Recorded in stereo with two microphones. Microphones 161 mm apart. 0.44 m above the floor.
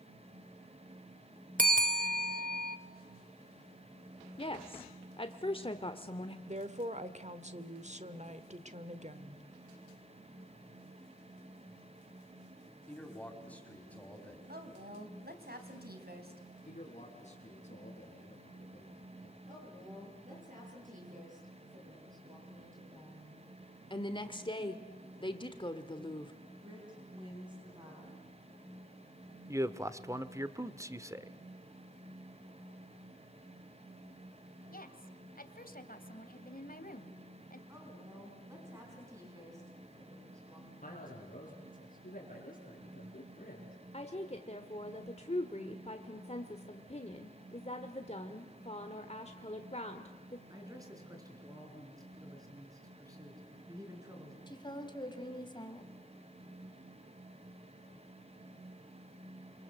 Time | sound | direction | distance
1.6 | a bell | 55° right (ahead or behind) | 1.3 m
4.4 | a woman speaking | 30° left (ahead or behind) | 0.9 m
6.5 | a woman speaking | 45° right (ahead or behind) | 1.3 m
12.9 | a man speaking | 10° left (ahead or behind) | 4 m
14.5 | a woman speaking | 70° right (ahead or behind) | 3 m
16.6 | a man speaking | 45° left (ahead or behind) | 5.5 m
19.5 | a woman speaking | 50° right (ahead or behind) | 10 m
23.9 | a woman speaking | 30° left (ahead or behind) | 1.4 m
26.6 | a woman speaking | 30° right (ahead or behind) | 4 m
29.5 | a man speaking | 20° right (ahead or behind) | 0.9 m
34.7 | a woman speaking | 60° left (ahead or behind) | 2 m
37.7 | a woman speaking | 20° right (ahead or behind) | 5 m
40.8 | a man speaking | 55° left (ahead or behind) | 5.5 m
43.9 | a woman speaking | 40° left (ahead or behind) | 1.5 m
50.5 | a man speaking | 20° right (ahead or behind) | 5 m
54.5 | a woman speaking | 25° left (ahead or behind) | 3 m